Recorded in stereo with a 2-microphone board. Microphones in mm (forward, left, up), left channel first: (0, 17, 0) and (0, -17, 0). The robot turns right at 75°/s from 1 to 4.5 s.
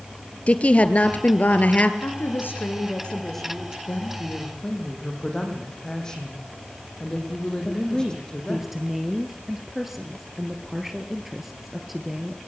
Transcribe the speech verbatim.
Dicky had not been gone a half. After this strange exhibition which made plainly her predominant passion, and if you will agree to to names and persons and the partial interests of today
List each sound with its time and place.
0.5 s a woman speaking: 60° left, 2.0 m; by 1.9 s 125° left, 2.0 m
2.0 s a woman speaking: 70° left, 5 m; by 3.8 s 155° right, 5 m
3.9 s a woman speaking: 115° left, 5.5 m; by 8.6 s 160° left, 5.5 m
7.6 s a woman speaking: 5° right (ahead or behind), 1.9 m